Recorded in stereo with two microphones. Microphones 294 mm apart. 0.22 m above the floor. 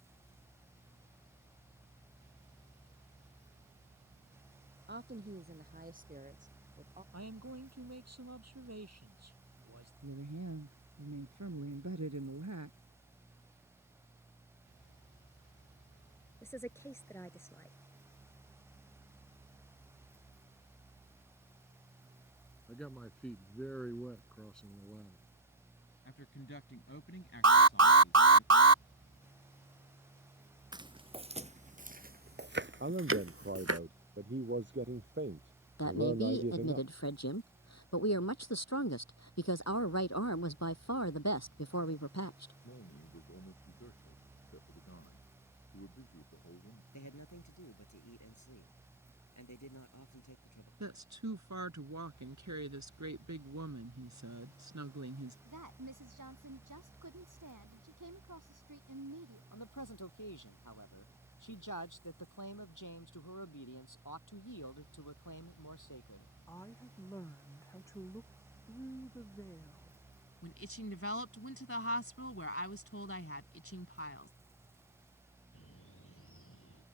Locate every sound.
4.9 s a woman speaking: 35° right (ahead or behind); by 7.0 s 20° right (ahead or behind)
7.1 s a man speaking: 55° right (ahead or behind)
10.0 s a woman speaking: 65° right (ahead or behind)
16.4 s a woman speaking: 10° left (ahead or behind)
22.7 s a man speaking: 5° left (ahead or behind)
26.1 s a woman speaking: 40° left (ahead or behind)
27.4 s an alarm: 55° right (ahead or behind)
30.7 s footsteps: 15° right (ahead or behind); by 33.8 s 55° right (ahead or behind)
32.8 s a man speaking: 35° right (ahead or behind)
35.8 s a woman speaking: 55° left (ahead or behind)
42.6 s a man speaking: 45° left (ahead or behind)
46.9 s a man speaking: 65° left (ahead or behind)
50.8 s a woman speaking: 65° right (ahead or behind)
55.5 s a woman speaking: 85° right
59.5 s a man speaking: 80° left
66.5 s a woman speaking: 10° left (ahead or behind)
70.4 s a woman speaking: 45° left (ahead or behind)
75.5 s a bird: 45° left (ahead or behind)